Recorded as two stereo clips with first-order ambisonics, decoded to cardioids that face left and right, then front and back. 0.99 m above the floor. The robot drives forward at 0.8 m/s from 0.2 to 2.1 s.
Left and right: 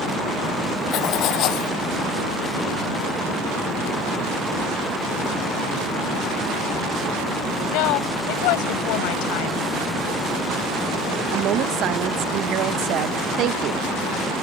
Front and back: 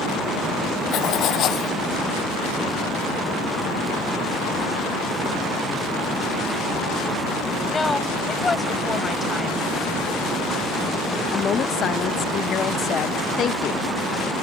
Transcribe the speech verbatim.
No, it was before my time. A moment's silence, and Harold said, "Thank you."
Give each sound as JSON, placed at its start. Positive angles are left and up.
{"t": 0.9, "sound": "writing", "azimuth_deg": 45}
{"t": 7.7, "sound": "a woman speaking", "azimuth_deg": 75}
{"t": 11.3, "sound": "a woman speaking", "azimuth_deg": -55}